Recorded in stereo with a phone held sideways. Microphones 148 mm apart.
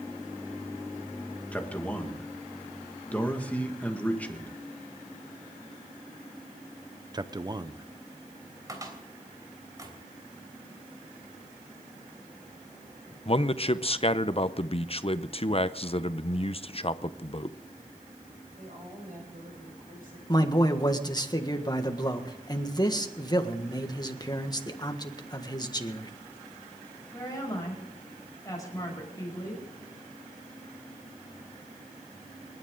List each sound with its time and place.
1.5 s a man speaking: 10° left (ahead or behind), 1.8 m
7.1 s a man speaking: 30° right (ahead or behind), 0.7 m
8.7 s a cupboard door: 25° right (ahead or behind), 3 m
13.2 s a man speaking: 40° left (ahead or behind), 0.6 m
18.6 s a woman speaking: 75° right (ahead or behind), 8 m
20.3 s a man speaking: 25° left (ahead or behind), 1.5 m
27.1 s a woman speaking: 20° left (ahead or behind), 6.5 m